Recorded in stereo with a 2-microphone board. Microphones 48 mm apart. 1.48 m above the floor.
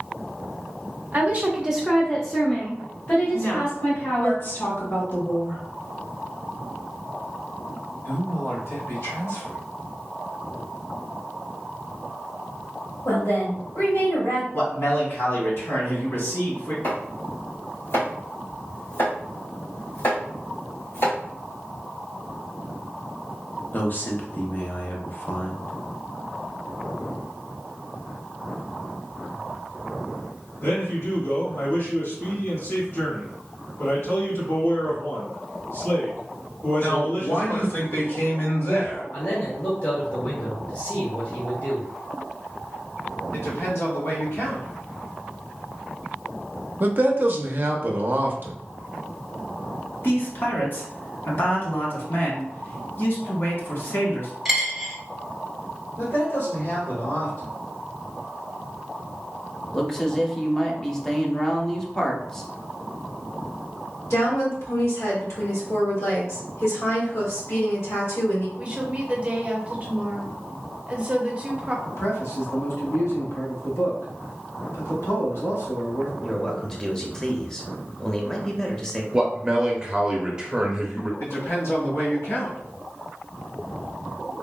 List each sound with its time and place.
1.1 s a woman speaking: 45° right (ahead or behind), 0.7 m; by 4.3 s 70° left (ahead or behind), 1.6 m
3.3 s a woman speaking: 50° left (ahead or behind), 1.6 m
8.1 s a man speaking: 70° left (ahead or behind), 1.6 m
13.1 s a woman speaking: 85° left, 1.7 m
14.5 s a man speaking: 75° left (ahead or behind), 1.4 m
16.8 s chopping: 60° left (ahead or behind), 1.8 m
23.7 s a man speaking: 40° left (ahead or behind), 0.6 m
30.6 s a man speaking: 75° left (ahead or behind), 1.7 m
36.8 s a man speaking: 60° left (ahead or behind), 1.3 m
39.1 s a man speaking: 45° left (ahead or behind), 0.7 m
43.3 s a woman speaking: 60° left (ahead or behind), 1.2 m
46.8 s a man speaking: 45° right (ahead or behind), 0.5 m
50.0 s a man speaking: 50° left (ahead or behind), 1.1 m
54.5 s a dropped coin: 5° right (ahead or behind), 1.1 m
56.0 s a man speaking: 75° left (ahead or behind), 1.3 m
59.7 s a man speaking: 10° left (ahead or behind), 0.6 m
64.1 s a woman speaking: 80° left, 1.3 m
68.6 s a woman speaking: 30° right (ahead or behind), 0.7 m
71.8 s a man speaking: 70° left (ahead or behind), 1.0 m
76.2 s a man speaking: 15° left (ahead or behind), 0.6 m
79.1 s a man speaking: 20° right (ahead or behind), 0.6 m
81.2 s a woman speaking: 80° left, 1.8 m